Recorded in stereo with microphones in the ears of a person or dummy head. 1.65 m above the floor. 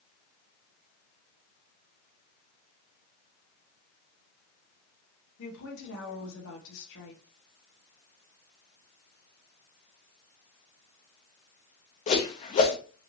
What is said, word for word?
The appointed hour was about to strike.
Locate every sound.
5.4 s a woman speaking: 70° left (ahead or behind), 1.7 m
12.1 s a whoosh: 40° left (ahead or behind), 0.8 m